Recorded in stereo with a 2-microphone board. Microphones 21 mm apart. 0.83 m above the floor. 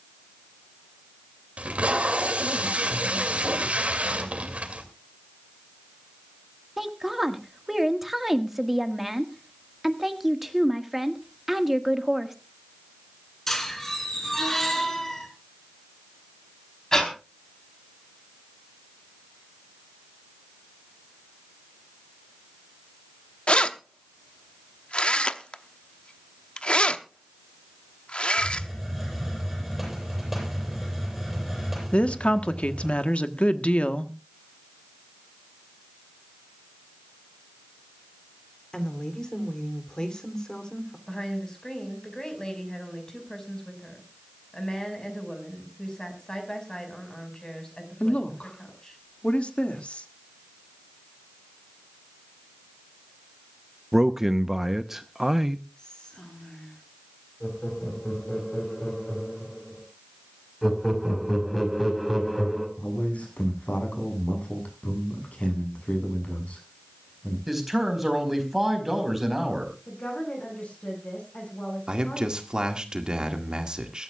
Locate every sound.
1.6 s tape being pulled: 75° right (ahead or behind), 2.5 m
6.8 s a woman speaking: 10° right (ahead or behind), 1.5 m
13.5 s a squeak: 15° left (ahead or behind), 3 m
16.9 s breathing: 25° left (ahead or behind), 4 m
23.5 s keys jangling: 50° left (ahead or behind), 0.9 m
28.4 s a hiss: 5° right (ahead or behind), 9.5 m
31.9 s a woman speaking: 60° left (ahead or behind), 1.1 m
38.7 s a woman speaking: 35° left (ahead or behind), 2.5 m
41.1 s a woman speaking: 30° left (ahead or behind), 5 m
48.0 s a woman speaking: 65° left (ahead or behind), 1.8 m
53.9 s a man speaking: 15° right (ahead or behind), 0.7 m
55.8 s whispering: 30° left (ahead or behind), 9.5 m
57.4 s laughter: 40° left (ahead or behind), 5.5 m
60.6 s laughter: 10° left (ahead or behind), 6 m
62.8 s a man speaking: 85° left, 8 m
67.5 s a man speaking: 5° right (ahead or behind), 4.5 m
69.9 s a woman speaking: 70° left (ahead or behind), 9.5 m
71.9 s a man speaking: 40° right (ahead or behind), 1.8 m